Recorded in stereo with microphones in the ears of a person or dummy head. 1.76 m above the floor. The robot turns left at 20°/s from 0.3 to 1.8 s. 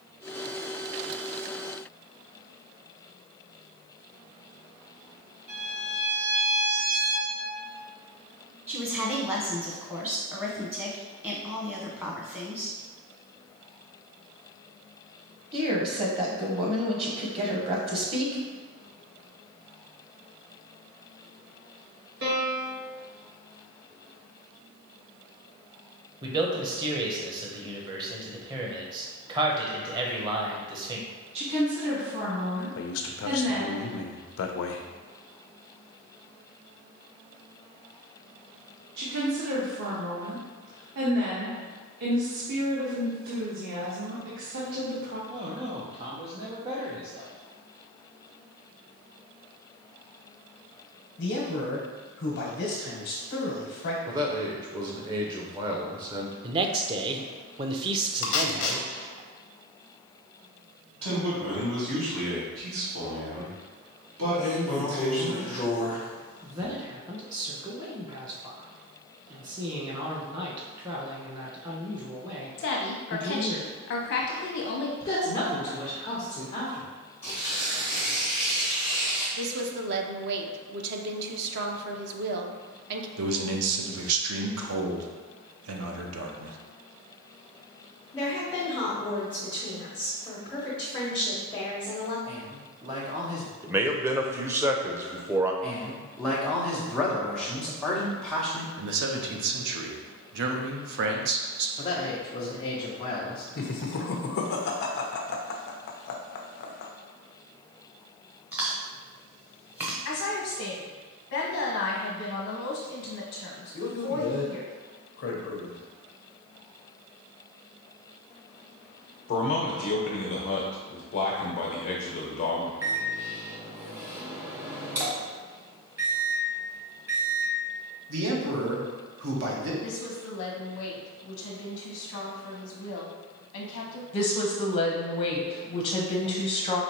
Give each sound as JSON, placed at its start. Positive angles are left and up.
{"t": 5.5, "sound": "a violin", "side_deg": -45, "distance_m": 1.7}
{"t": 8.7, "sound": "a woman speaking", "side_deg": -5, "distance_m": 0.9}
{"t": 15.5, "sound": "a woman speaking", "side_deg": -25, "distance_m": 1.1}
{"t": 22.2, "sound": "a piano", "side_deg": -65, "distance_m": 1.3}
{"t": 26.2, "sound": "a man speaking", "side_deg": -20, "distance_m": 0.8}
{"t": 31.4, "sound": "a woman speaking", "side_deg": -30, "distance_m": 1.3}
{"t": 32.8, "sound": "a man speaking", "side_deg": 70, "distance_m": 0.6}
{"t": 39.0, "sound": "a woman speaking", "side_deg": -60, "distance_m": 1.0}
{"t": 45.3, "sound": "a man speaking", "side_deg": -25, "distance_m": 0.7}
{"t": 51.2, "sound": "a man speaking", "side_deg": 50, "distance_m": 1.1}
{"t": 54.1, "sound": "a man speaking", "side_deg": -20, "distance_m": 0.7}
{"t": 56.4, "sound": "a man speaking", "side_deg": -25, "distance_m": 0.5}
{"t": 58.2, "sound": "tape being pulled", "side_deg": 70, "distance_m": 0.7}
{"t": 61.0, "sound": "a man speaking", "side_deg": -75, "distance_m": 1.7}
{"t": 64.4, "sound": "a drawer", "side_deg": 20, "distance_m": 0.9}
{"t": 66.4, "sound": "a man speaking", "side_deg": -20, "distance_m": 1.2}
{"t": 72.6, "sound": "a woman speaking", "side_deg": 50, "distance_m": 0.8}
{"t": 75.0, "sound": "a woman speaking", "side_deg": 15, "distance_m": 1.0}
{"t": 77.2, "sound": "tearing paper", "side_deg": -10, "distance_m": 1.7}
{"t": 79.4, "sound": "a woman speaking", "side_deg": -55, "distance_m": 0.6}
{"t": 83.2, "sound": "a man speaking", "side_deg": -80, "distance_m": 0.8}
{"t": 88.1, "sound": "a woman speaking", "side_deg": 5, "distance_m": 1.3}
{"t": 92.3, "sound": "a man speaking", "side_deg": -20, "distance_m": 0.8}
{"t": 93.6, "sound": "a man speaking", "side_deg": -10, "distance_m": 0.5}
{"t": 95.6, "sound": "a man speaking", "side_deg": 0, "distance_m": 1.1}
{"t": 98.8, "sound": "a man speaking", "side_deg": -65, "distance_m": 0.6}
{"t": 101.8, "sound": "a man speaking", "side_deg": 20, "distance_m": 0.7}
{"t": 103.5, "sound": "laughter", "side_deg": 45, "distance_m": 0.6}
{"t": 108.5, "sound": "chewing", "side_deg": -5, "distance_m": 0.7}
{"t": 110.0, "sound": "a woman speaking", "side_deg": 55, "distance_m": 1.2}
{"t": 113.7, "sound": "a man speaking", "side_deg": 45, "distance_m": 0.8}
{"t": 119.3, "sound": "a man speaking", "side_deg": 40, "distance_m": 1.0}
{"t": 122.8, "sound": "a microwave", "side_deg": -15, "distance_m": 0.7}
{"t": 128.1, "sound": "a man speaking", "side_deg": -70, "distance_m": 1.1}
{"t": 129.8, "sound": "a woman speaking", "side_deg": 85, "distance_m": 0.8}
{"t": 134.1, "sound": "a woman speaking", "side_deg": 25, "distance_m": 0.6}